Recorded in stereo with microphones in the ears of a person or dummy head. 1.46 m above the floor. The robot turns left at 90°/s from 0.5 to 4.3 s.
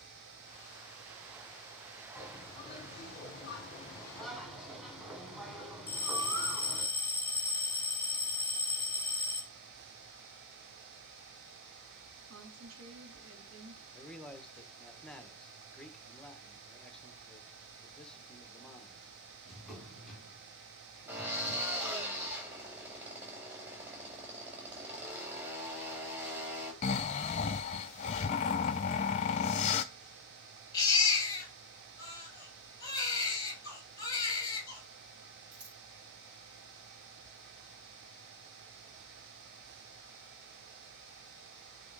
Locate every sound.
2.1 s a bird: 170° right, 3.5 m; by 6.9 s 5° right, 3.5 m
5.9 s a bell: 10° left (ahead or behind), 5 m
12.3 s a woman speaking: 80° right, 3 m
13.9 s a man speaking: 5° left (ahead or behind), 1.5 m
19.4 s a drawer: 5° right (ahead or behind), 5 m
21.1 s a drill: 10° right (ahead or behind), 5 m
26.8 s snoring: 30° left (ahead or behind), 0.5 m
30.7 s a baby crying: 20° left (ahead or behind), 4.5 m
35.5 s scissors: 65° right (ahead or behind), 2 m